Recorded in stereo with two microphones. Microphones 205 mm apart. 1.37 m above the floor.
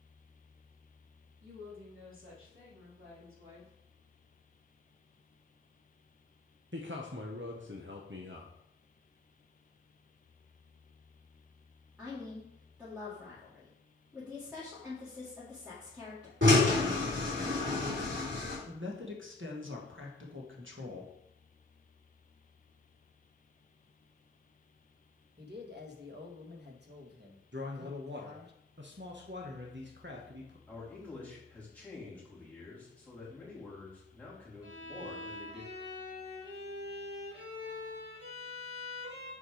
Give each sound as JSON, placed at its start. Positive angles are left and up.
{"t": 1.4, "sound": "a woman speaking", "side_deg": -85, "distance_m": 2.5}
{"t": 6.7, "sound": "a man speaking", "side_deg": -70, "distance_m": 0.8}
{"t": 12.0, "sound": "a woman speaking", "side_deg": -5, "distance_m": 2.0}
{"t": 16.4, "sound": "a drill", "side_deg": -65, "distance_m": 3.5}
{"t": 18.7, "sound": "a man speaking", "side_deg": -75, "distance_m": 1.5}
{"t": 25.4, "sound": "a man speaking", "side_deg": -55, "distance_m": 1.4}
{"t": 27.5, "sound": "a man speaking", "side_deg": -60, "distance_m": 0.9}
{"t": 30.7, "sound": "a man speaking", "side_deg": 5, "distance_m": 3.0}
{"t": 34.6, "sound": "a violin", "side_deg": -65, "distance_m": 1.8}